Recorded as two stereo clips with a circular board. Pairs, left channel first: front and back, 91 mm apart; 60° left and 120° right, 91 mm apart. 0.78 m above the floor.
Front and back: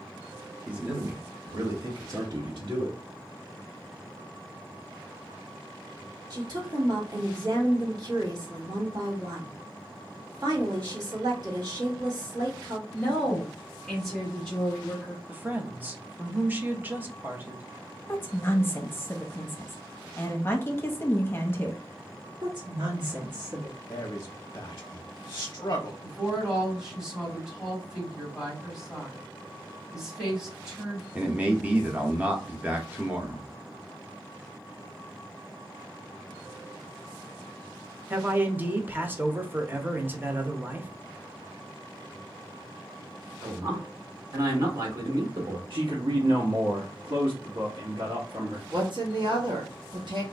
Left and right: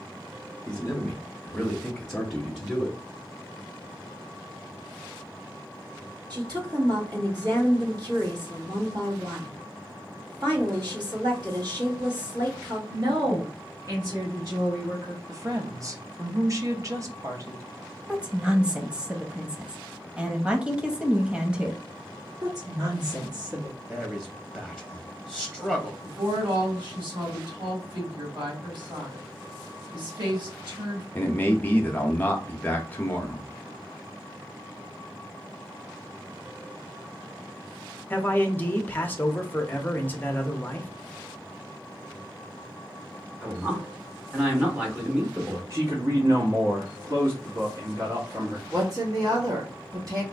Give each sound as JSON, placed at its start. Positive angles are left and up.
{"t": 0.7, "sound": "a man speaking", "azimuth_deg": 120, "distance_m": 0.8}
{"t": 6.3, "sound": "a woman speaking", "azimuth_deg": -150, "distance_m": 1.9}
{"t": 12.9, "sound": "a woman speaking", "azimuth_deg": -80, "distance_m": 1.3}
{"t": 15.3, "sound": "a woman speaking", "azimuth_deg": -125, "distance_m": 0.7}
{"t": 18.1, "sound": "a woman speaking", "azimuth_deg": -50, "distance_m": 0.8}
{"t": 22.4, "sound": "a woman speaking", "azimuth_deg": -155, "distance_m": 1.4}
{"t": 23.9, "sound": "a man speaking", "azimuth_deg": -40, "distance_m": 0.7}
{"t": 26.0, "sound": "a woman speaking", "azimuth_deg": -95, "distance_m": 2.0}
{"t": 31.1, "sound": "a man speaking", "azimuth_deg": 115, "distance_m": 0.6}
{"t": 38.1, "sound": "a man speaking", "azimuth_deg": 120, "distance_m": 0.7}
{"t": 43.4, "sound": "a man speaking", "azimuth_deg": 175, "distance_m": 1.3}
{"t": 45.7, "sound": "a man speaking", "azimuth_deg": -165, "distance_m": 1.1}
{"t": 48.7, "sound": "a woman speaking", "azimuth_deg": -160, "distance_m": 1.0}